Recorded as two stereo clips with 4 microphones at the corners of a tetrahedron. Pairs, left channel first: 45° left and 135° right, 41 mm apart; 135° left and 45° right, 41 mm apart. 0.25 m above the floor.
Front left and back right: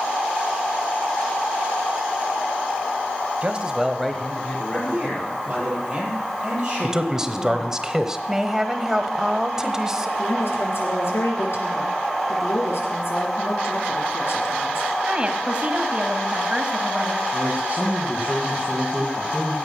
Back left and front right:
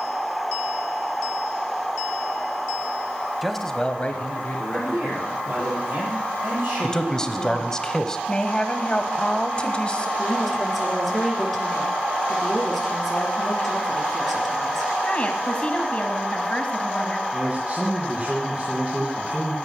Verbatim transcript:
Just as well right hand you do it over here. My little hand and shake. He took Missus Darwin's kiss. May heaven help all to do so. He was Prince was very good temper. The oldest Prince looked dreadfully fierce at times. Quiet, Pussy, don't be alone on earth with the weather. There's some of the children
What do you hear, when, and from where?
3.4 s a man speaking: 130° right, 1.1 m; by 5.7 s 95° left, 3 m
4.7 s a man speaking: 70° right, 7.5 m
6.8 s a man speaking: straight behind, 0.9 m
8.3 s a woman speaking: 165° left, 1.2 m
10.2 s a woman speaking: 50° left, 4.5 m
15.0 s a woman speaking: 175° left, 1.5 m
17.3 s a man speaking: 90° right, 3 m